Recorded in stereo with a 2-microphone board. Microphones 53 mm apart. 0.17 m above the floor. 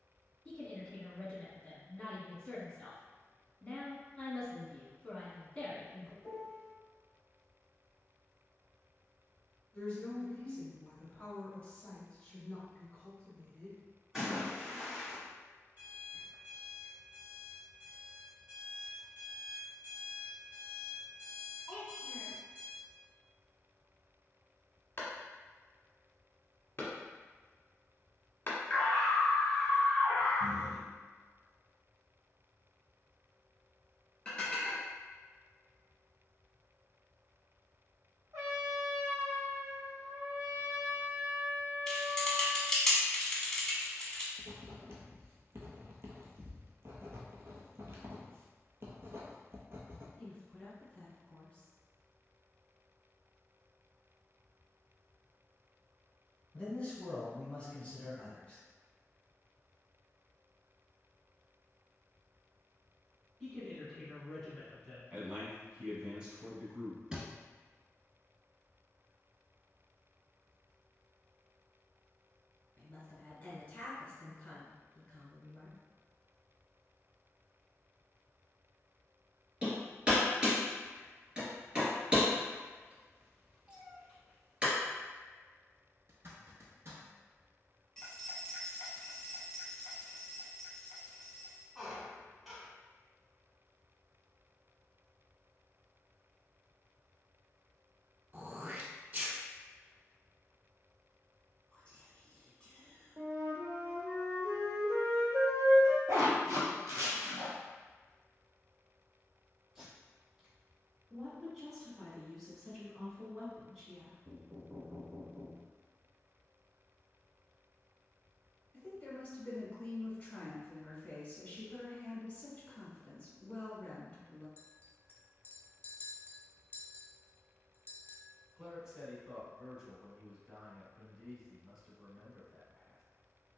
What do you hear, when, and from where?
0.5 s a woman speaking: 15° left (ahead or behind), 1.8 m
6.2 s a piano: 10° left (ahead or behind), 0.8 m
9.7 s a woman speaking: 15° left (ahead or behind), 1.6 m
14.1 s a splash: 10° right (ahead or behind), 1.8 m
15.8 s an alarm clock: 35° right (ahead or behind), 1.7 m
21.7 s a child speaking: 25° left (ahead or behind), 1.1 m
25.0 s a clap: 40° left (ahead or behind), 1.0 m
28.7 s a scream: 10° left (ahead or behind), 1.2 m
34.2 s dishes clattering: 15° left (ahead or behind), 1.7 m
38.3 s a trumpet: 70° right (ahead or behind), 1.3 m
41.9 s typing on a keyboard: 10° left (ahead or behind), 0.8 m
44.4 s writing: 50° right (ahead or behind), 0.8 m
50.2 s a woman speaking: 20° left (ahead or behind), 1.4 m
56.5 s a man speaking: 25° left (ahead or behind), 1.5 m
63.4 s a woman speaking: 5° left (ahead or behind), 1.6 m
65.1 s a man speaking: 20° right (ahead or behind), 1.2 m
67.1 s a thud: 20° right (ahead or behind), 0.8 m
72.8 s a woman speaking: 25° left (ahead or behind), 1.2 m
79.6 s hammering: 20° right (ahead or behind), 1.7 m
83.7 s a cat meowing: 20° right (ahead or behind), 0.7 m
86.1 s a zipper: 50° right (ahead or behind), 0.9 m
88.0 s keys jangling: 10° left (ahead or behind), 1.0 m
91.8 s a squeak: 5° right (ahead or behind), 1.1 m
98.3 s throat clearing: 40° right (ahead or behind), 0.6 m
101.7 s whispering: 20° left (ahead or behind), 1.1 m
103.2 s a flute: 60° right (ahead or behind), 0.9 m
106.1 s a zipper: 75° right (ahead or behind), 1.2 m
109.8 s tape being pulled: 5° right (ahead or behind), 1.6 m
111.1 s a woman speaking: 5° right (ahead or behind), 1.6 m
114.2 s knocking: 10° right (ahead or behind), 1.0 m
118.7 s a woman speaking: 25° left (ahead or behind), 1.3 m
124.6 s a clink: 30° left (ahead or behind), 1.1 m
128.6 s a man speaking: 15° right (ahead or behind), 1.1 m